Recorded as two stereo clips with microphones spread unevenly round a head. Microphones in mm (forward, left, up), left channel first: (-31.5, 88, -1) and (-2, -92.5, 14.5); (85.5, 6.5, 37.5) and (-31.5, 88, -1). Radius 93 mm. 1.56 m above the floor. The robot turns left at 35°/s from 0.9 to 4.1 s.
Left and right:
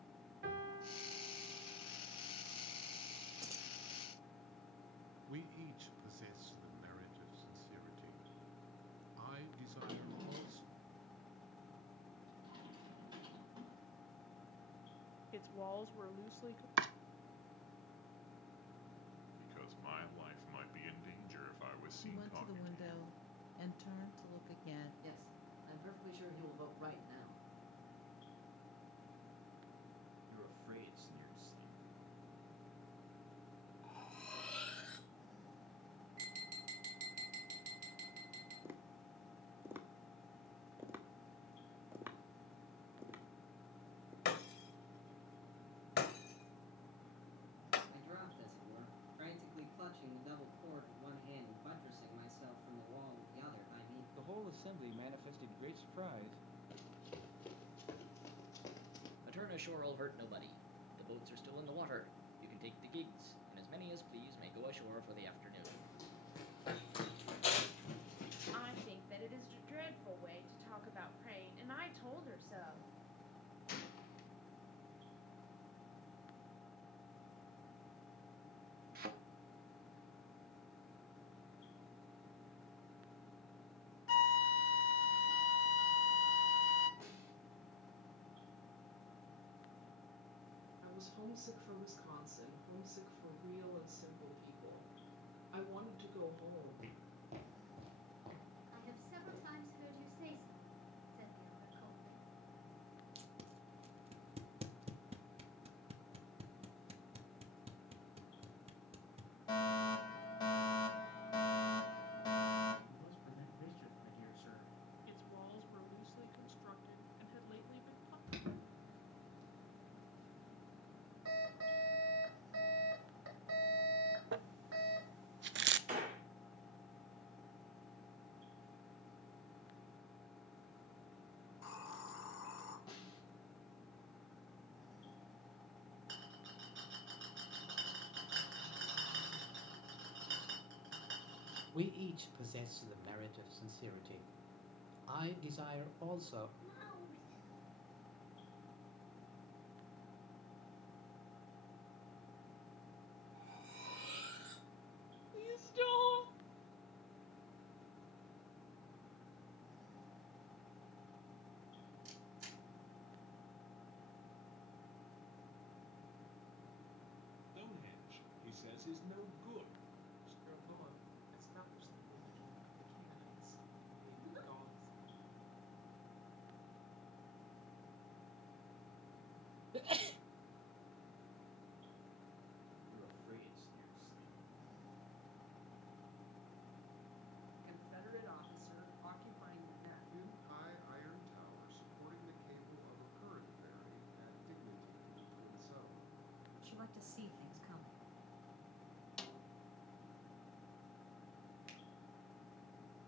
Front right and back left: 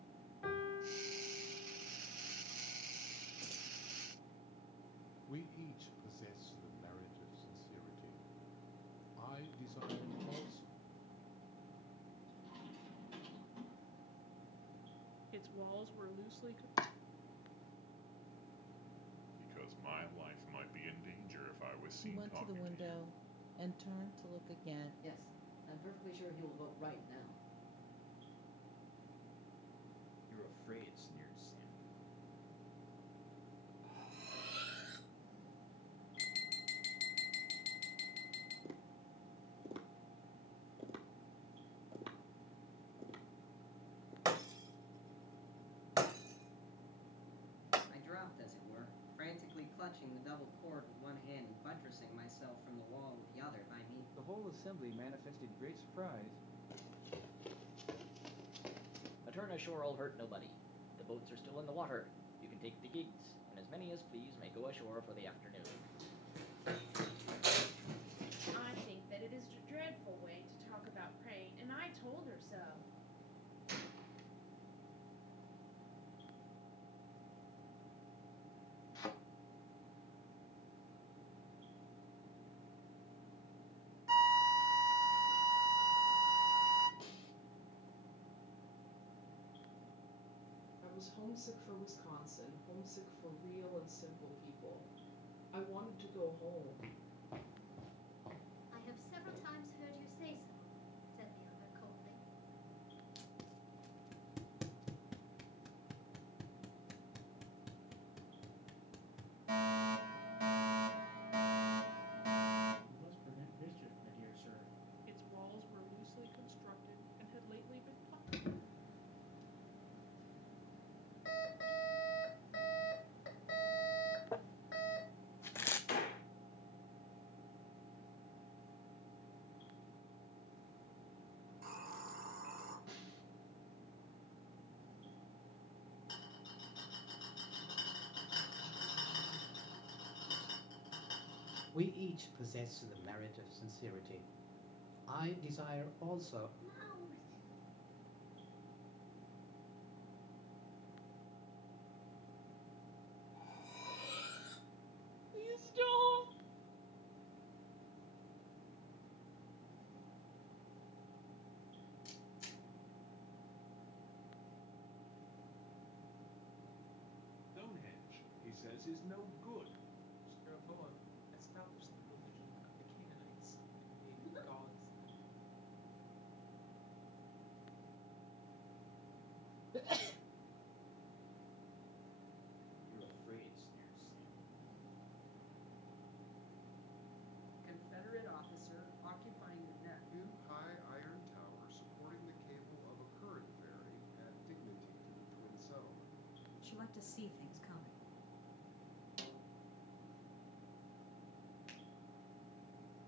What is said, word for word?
We each possess the merit of sincerity. I desire it also. Its walls were loosely... Because my life might be in danger if I was seen talking to you. He went to the window and turned to look again. Yes, I'm perfectly sure he will vote right now. You're afraid, sneered Sam. As it were, frantically clutching the double cord with one hand and buttressing myself from the wall with the other, I mean... The whole assembly manifested great surprise. A turn ashore will hurt nobody. The boats are still in the water. You can take the gigs, and as many as please may go ashore for the afternoon. I think that it is a dreadful way to talk about praying, and I told her so. I was homesick for Wisconsin, homesick for real and simple people. I wanted to go home. I have several times heard you say so, said the other coldly. You must prevent mischief, my dear sir. Its walls were loosely constructed and had lately been punctured. We each possess the merit of sincerity. I desire also... Mouth. Please don't! Stonehenge, he says, is no good. Jeroboam established the religion of the Canaanites, the gods. You're afraid, sneered Sam. Confederate officer occupying the neck. In high iron tower supporting the cable of a current ferry at Dignity to the Twin Settlement. She liked to see things coming.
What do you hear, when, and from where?
0.4 s a piano: 120° right, 4 m; by 1.9 s 155° right, 4 m
3.4 s keys jangling: 145° right, 1.4 m; by 3.7 s 155° right, 1.4 m
5.3 s a man speaking: 105° right, 0.9 m
9.7 s a drawer: 145° right, 3 m
15.3 s a woman speaking: straight behind, 0.7 m
16.8 s chopping: 100° right, 0.5 m
19.4 s a man speaking: 125° left, 1.4 m
22.0 s a woman speaking: 85° left, 0.6 m
25.0 s a man speaking: 90° right, 3 m
30.3 s a man speaking: 70° right, 1.6 m
33.8 s cutlery clinking: 175° right, 1.6 m
36.2 s tapping: 30° right, 3 m
38.6 s tapping: 150° right, 1.2 m
44.2 s breaking glass: 75° left, 1.8 m
47.9 s a man speaking: 20° right, 3.5 m
54.1 s a man speaking: 140° right, 1.0 m
56.7 s running footsteps: 10° left, 2 m; by 59.2 s 65° left, 1.6 m
59.3 s a man speaking: 120° right, 1.2 m
65.6 s running footsteps: 175° left, 3.5 m; by 68.9 s 105° left, 2 m
68.5 s a woman speaking: 160° right, 2.5 m
73.7 s a gunshot: 140° left, 1.4 m
79.0 s a thud: 85° right, 1.3 m
84.1 s a flute: 75° left, 1.5 m
87.0 s a snare drum: 10° right, 2 m
90.8 s a woman speaking: 95° right, 4 m
96.8 s footsteps: 120° right, 3 m; by 99.4 s 150° right, 3 m
98.7 s a woman speaking: 30° right, 3 m
103.2 s tape being pulled: 110° right, 1.1 m
109.5 s a fire alarm: 170° left, 5.5 m
112.9 s a man speaking: 110° left, 3 m
115.1 s a woman speaking: 120° left, 1.7 m
118.3 s an alarm: 60° right, 3.5 m
124.3 s crumpling: 115° right, 0.5 m
125.9 s a gunshot: 30° right, 2.5 m
131.5 s a hiss: 120° left, 5 m
132.9 s a snare drum: 165° left, 5 m
136.1 s a rattle: 95° right, 4 m
141.7 s a man speaking: 145° right, 1.6 m
146.6 s a child speaking: 165° left, 5.5 m
153.3 s cutlery clinking: 100° right, 3.5 m
155.3 s crying: 115° left, 0.6 m
162.1 s a camera shutter: 80° right, 5.5 m
167.6 s a man speaking: 140° right, 2 m
170.4 s a woman speaking: 50° right, 2.5 m
174.2 s a giggle: 75° right, 2.5 m
179.7 s a sneeze: 140° right, 0.8 m
182.9 s a man speaking: 85° right, 5 m
187.6 s a woman speaking: 70° right, 2.5 m
190.1 s a man speaking: 45° right, 1.6 m
196.6 s a woman speaking: 55° right, 2.5 m
199.2 s a snare drum: 170° right, 1.0 m
201.7 s a finger snap: 120° right, 2.5 m